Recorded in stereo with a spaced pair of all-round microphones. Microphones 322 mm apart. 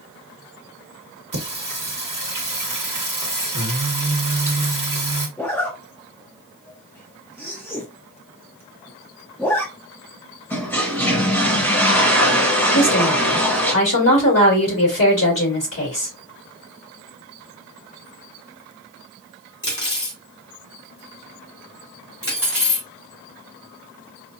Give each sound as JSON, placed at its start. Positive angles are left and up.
{"t": 1.3, "sound": "singing", "side_deg": -70, "distance_m": 1.0}
{"t": 5.4, "sound": "a zipper", "side_deg": 5, "distance_m": 1.1}
{"t": 10.5, "sound": "a toilet flushing", "side_deg": 5, "distance_m": 1.8}
{"t": 12.7, "sound": "a woman speaking", "side_deg": 80, "distance_m": 2.5}
{"t": 19.6, "sound": "cutlery clinking", "side_deg": 80, "distance_m": 2.0}